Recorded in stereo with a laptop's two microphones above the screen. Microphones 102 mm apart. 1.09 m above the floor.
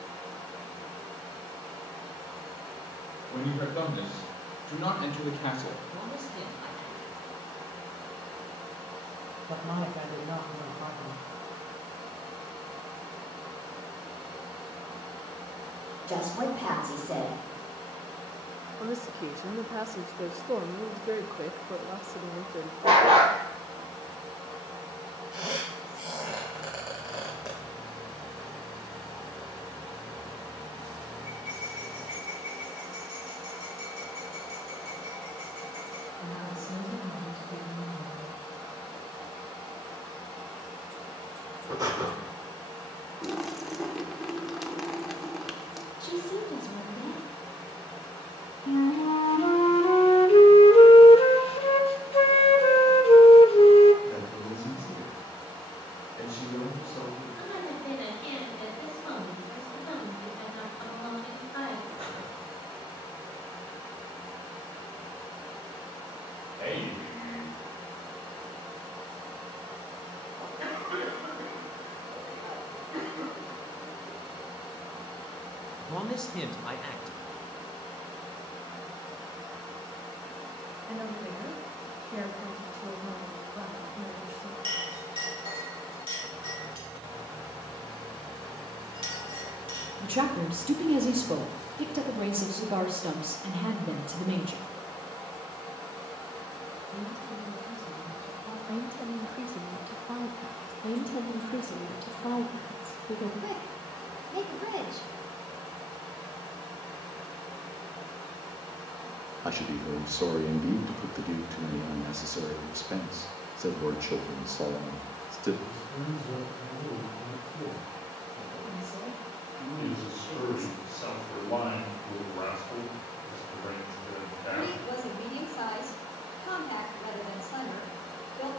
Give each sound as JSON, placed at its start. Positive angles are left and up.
{"t": 3.3, "sound": "a man speaking", "side_deg": 30, "distance_m": 3.5}
{"t": 5.8, "sound": "a man speaking", "side_deg": -70, "distance_m": 3.0}
{"t": 9.5, "sound": "a man speaking", "side_deg": -65, "distance_m": 1.3}
{"t": 16.1, "sound": "a woman speaking", "side_deg": -20, "distance_m": 2.0}
{"t": 18.8, "sound": "a woman speaking", "side_deg": -30, "distance_m": 0.5}
{"t": 22.8, "sound": "a dog barking", "side_deg": -70, "distance_m": 1.9}
{"t": 25.3, "sound": "a squeak", "side_deg": -5, "distance_m": 3.0}
{"t": 31.2, "sound": "cutlery clinking", "side_deg": 40, "distance_m": 5.5}
{"t": 36.2, "sound": "a woman speaking", "side_deg": 10, "distance_m": 4.5}
{"t": 41.7, "sound": "breathing", "side_deg": -40, "distance_m": 1.2}
{"t": 43.2, "sound": "a splash", "side_deg": 0, "distance_m": 0.8}
{"t": 46.0, "sound": "a woman speaking", "side_deg": 45, "distance_m": 1.4}
{"t": 48.7, "sound": "a flute", "side_deg": 75, "distance_m": 0.7}
{"t": 54.0, "sound": "a man speaking", "side_deg": 30, "distance_m": 4.0}
{"t": 57.4, "sound": "a woman speaking", "side_deg": 20, "distance_m": 5.0}
{"t": 61.9, "sound": "breathing", "side_deg": -80, "distance_m": 5.0}
{"t": 66.6, "sound": "a man speaking", "side_deg": -60, "distance_m": 4.5}
{"t": 70.4, "sound": "a cough", "side_deg": -75, "distance_m": 5.0}
{"t": 75.8, "sound": "a man speaking", "side_deg": 5, "distance_m": 0.7}
{"t": 80.9, "sound": "a woman speaking", "side_deg": -25, "distance_m": 2.5}
{"t": 84.6, "sound": "a clink", "side_deg": -65, "distance_m": 2.5}
{"t": 90.0, "sound": "a woman speaking", "side_deg": -65, "distance_m": 1.5}
{"t": 96.9, "sound": "a woman speaking", "side_deg": -30, "distance_m": 4.5}
{"t": 98.7, "sound": "a woman speaking", "side_deg": -20, "distance_m": 1.0}
{"t": 100.8, "sound": "a woman speaking", "side_deg": 60, "distance_m": 1.5}
{"t": 103.4, "sound": "a woman speaking", "side_deg": -40, "distance_m": 1.1}
{"t": 109.4, "sound": "a man speaking", "side_deg": -30, "distance_m": 1.3}
{"t": 115.6, "sound": "a man speaking", "side_deg": 15, "distance_m": 4.5}
{"t": 118.3, "sound": "a man speaking", "side_deg": -35, "distance_m": 3.0}
{"t": 119.8, "sound": "a man speaking", "side_deg": 35, "distance_m": 4.0}
{"t": 124.5, "sound": "a woman speaking", "side_deg": 65, "distance_m": 1.4}